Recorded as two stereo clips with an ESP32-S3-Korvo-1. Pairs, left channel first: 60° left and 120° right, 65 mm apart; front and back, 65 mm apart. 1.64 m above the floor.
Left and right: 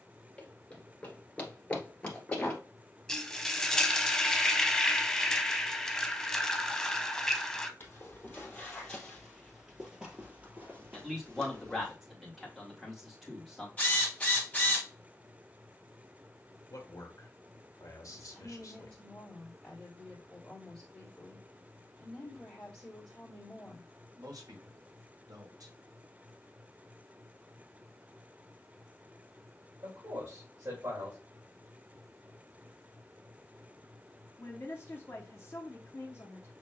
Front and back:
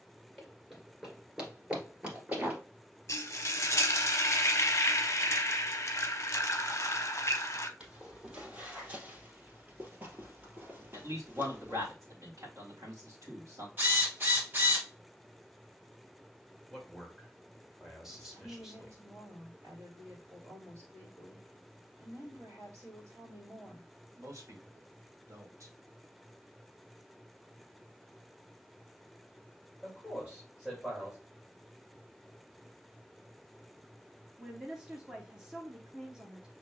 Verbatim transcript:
At least one of the rabbits had been kept on the premises too, some... What work? I asked suspiciously. Tell me tomorrow out of the almost faithfully, and then perhaps he will tell me more. Most people don't. Of course, said Files. When a minister's wife has so many claims on it,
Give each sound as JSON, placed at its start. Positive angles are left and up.
{"t": 0.4, "sound": "running footsteps", "azimuth_deg": 100, "distance_m": 1.6}
{"t": 3.1, "sound": "frying", "azimuth_deg": -20, "distance_m": 0.7}
{"t": 7.8, "sound": "footsteps", "azimuth_deg": 110, "distance_m": 2.5}
{"t": 10.9, "sound": "a man speaking", "azimuth_deg": 150, "distance_m": 2.0}
{"t": 13.8, "sound": "a drill", "azimuth_deg": 125, "distance_m": 1.8}
{"t": 16.7, "sound": "a man speaking", "azimuth_deg": 95, "distance_m": 1.8}
{"t": 18.1, "sound": "a woman speaking", "azimuth_deg": 140, "distance_m": 2.0}
{"t": 24.2, "sound": "a man speaking", "azimuth_deg": -140, "distance_m": 1.6}
{"t": 29.8, "sound": "a man speaking", "azimuth_deg": -105, "distance_m": 2.5}
{"t": 34.4, "sound": "a woman speaking", "azimuth_deg": 105, "distance_m": 0.9}